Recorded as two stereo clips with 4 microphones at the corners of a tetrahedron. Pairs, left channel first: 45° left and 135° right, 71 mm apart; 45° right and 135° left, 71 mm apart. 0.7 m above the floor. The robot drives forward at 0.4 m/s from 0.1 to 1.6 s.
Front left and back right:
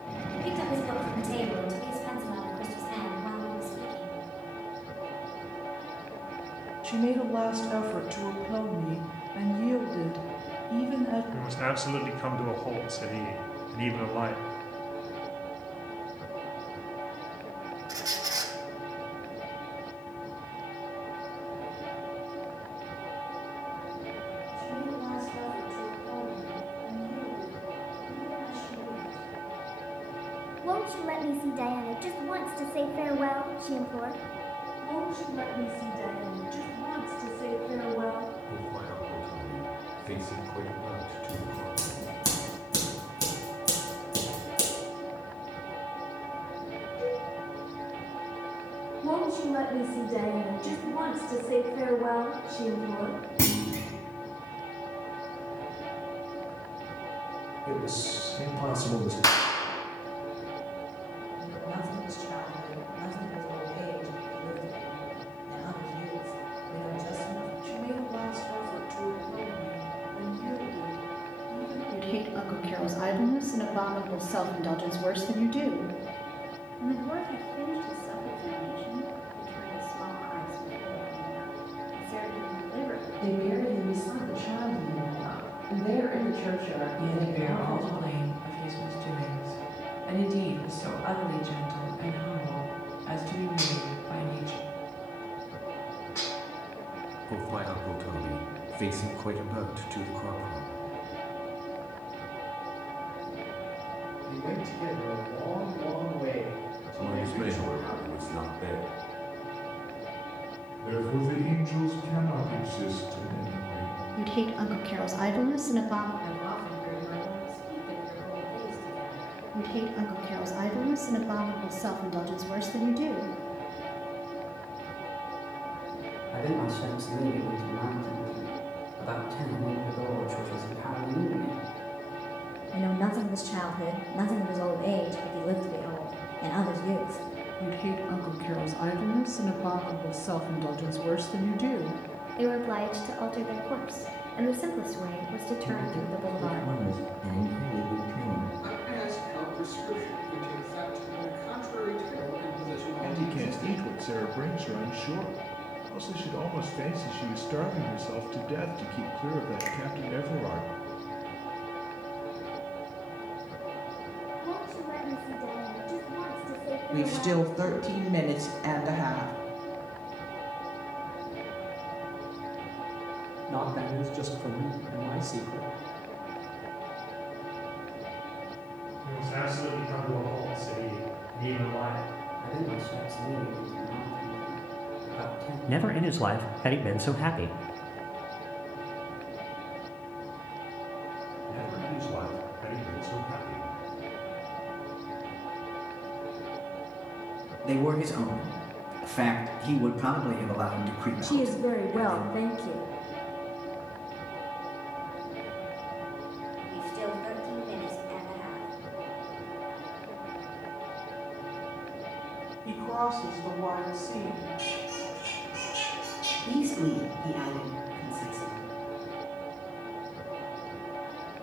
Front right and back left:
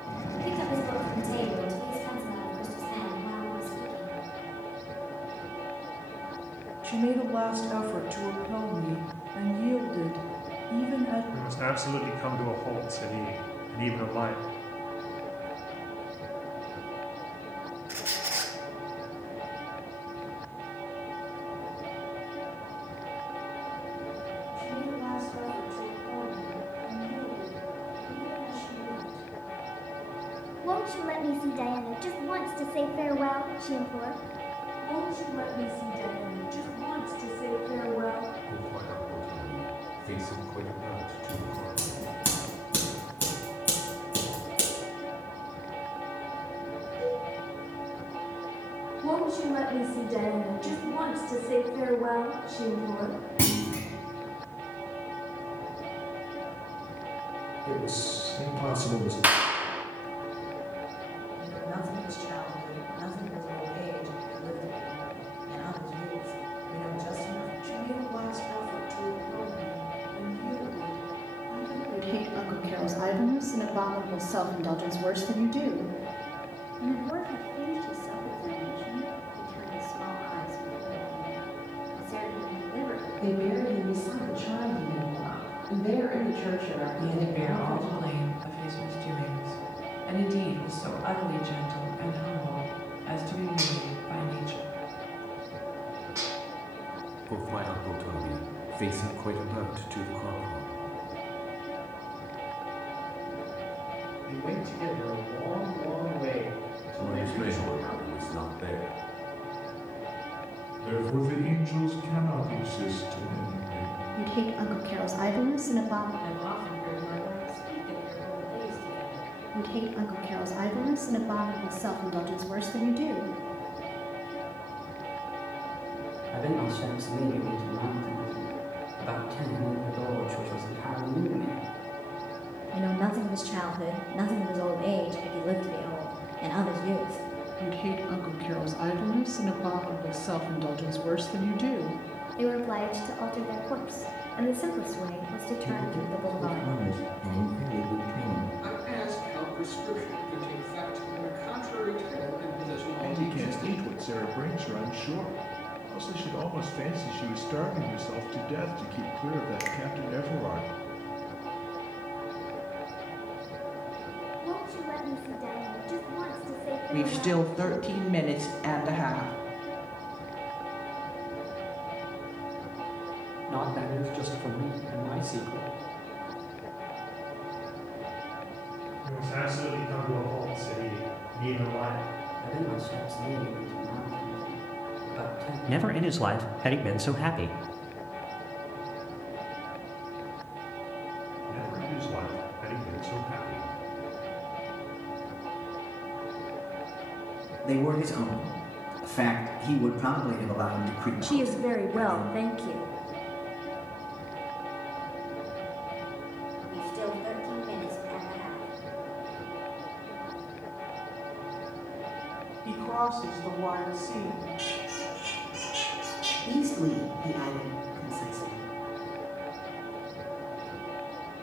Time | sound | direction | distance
0.3 | a woman speaking | 40° right | 2.5 m
6.8 | a woman speaking | 165° left | 0.9 m
11.3 | a man speaking | 35° right | 0.7 m
17.9 | a squeak | 165° right | 0.6 m
24.6 | a woman speaking | 75° left | 3 m
30.6 | a woman speaking | 100° right | 0.6 m
34.8 | a woman speaking | 25° right | 2.5 m
38.5 | a man speaking | 15° right | 2.5 m
41.3 | scissors | 20° left | 2.5 m
47.0 | a cowbell | 70° left | 3 m
49.0 | a woman speaking | 45° left | 2.5 m
53.4 | a clunk | 10° left | 1.2 m
57.6 | a man speaking | 15° left | 3.5 m
59.2 | a clap | 75° left | 0.6 m
61.4 | a woman speaking | 20° left | 4 m
67.6 | a woman speaking | 65° right | 1.9 m
71.9 | a woman speaking | 110° left | 1.0 m
76.8 | a woman speaking | 10° right | 1.3 m
83.2 | a woman speaking | 25° left | 4 m
87.0 | a woman speaking | 5° left | 2.5 m
93.6 | dishes clattering | 95° left | 1.5 m
97.3 | a man speaking | 175° right | 0.8 m
104.3 | a man speaking | 20° left | 3.5 m
107.0 | a man speaking | 90° right | 1.2 m
110.8 | a man speaking | 40° left | 3 m
114.2 | a woman speaking | 145° left | 0.8 m
116.2 | a woman speaking | 35° left | 4 m
119.5 | a woman speaking | 170° right | 1.0 m
126.3 | a man speaking | 60° left | 3 m
132.7 | a woman speaking | 65° left | 0.6 m
137.6 | a woman speaking | 30° left | 0.7 m
142.4 | a woman speaking | 80° right | 0.9 m
145.6 | a man speaking | 40° left | 2.0 m
148.6 | a man speaking | 40° left | 4 m
153.0 | a man speaking | straight behind | 0.6 m
159.6 | a finger snap | 40° left | 0.7 m
164.4 | a woman speaking | 45° left | 0.7 m
166.9 | a woman speaking | 115° right | 0.9 m
173.5 | a man speaking | 165° right | 1.0 m
179.0 | a man speaking | 60° left | 3 m
182.4 | a man speaking | 50° left | 2 m
185.7 | a man speaking | 40° left | 0.5 m
191.5 | a man speaking | 60° left | 1.8 m
197.6 | a man speaking | 50° right | 1.1 m
201.2 | a woman speaking | 55° left | 0.8 m
206.7 | a woman speaking | straight behind | 1.5 m
212.7 | a woman speaking | 20° left | 3 m
214.6 | a squeak | 50° left | 3.5 m
216.4 | a man speaking | 170° left | 1.8 m